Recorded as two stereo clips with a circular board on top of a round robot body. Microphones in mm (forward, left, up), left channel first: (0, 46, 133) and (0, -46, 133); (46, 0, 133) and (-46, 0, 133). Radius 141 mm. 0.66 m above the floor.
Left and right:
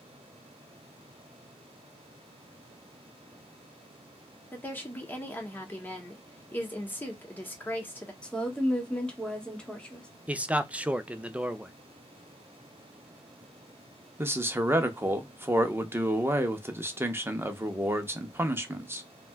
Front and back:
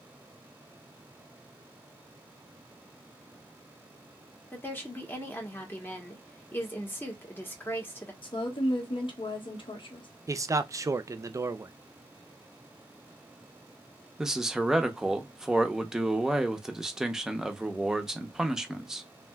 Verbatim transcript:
That there should be any unhappy men is in sooth a disgrace to the... Slow the movement was and tortuous. He stopped short in the doorway. This is heretical, for it would do away with the distinction of rewards and punishments.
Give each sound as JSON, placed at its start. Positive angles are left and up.
{"t": 4.5, "sound": "a woman speaking", "azimuth_deg": 45, "distance_m": 1.2}
{"t": 8.2, "sound": "a woman speaking", "azimuth_deg": 10, "distance_m": 1.1}
{"t": 10.3, "sound": "a man speaking", "azimuth_deg": -155, "distance_m": 0.5}
{"t": 14.2, "sound": "a man speaking", "azimuth_deg": -105, "distance_m": 0.7}